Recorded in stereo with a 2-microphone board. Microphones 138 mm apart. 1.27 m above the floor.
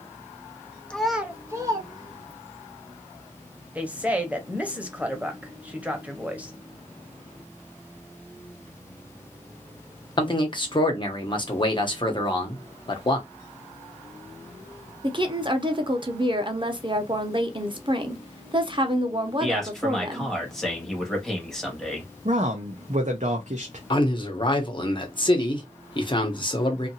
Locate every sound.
0.9 s a child speaking: 5° left (ahead or behind), 0.6 m; by 2.6 s 40° right (ahead or behind), 1.6 m
3.8 s a woman speaking: 10° right (ahead or behind), 0.8 m
10.2 s a man speaking: 35° left (ahead or behind), 0.8 m
15.0 s a woman speaking: 35° right (ahead or behind), 0.7 m
19.4 s a man speaking: 5° left (ahead or behind), 1.4 m
22.2 s a man speaking: 60° right (ahead or behind), 0.6 m
23.9 s a man speaking: 35° left (ahead or behind), 0.9 m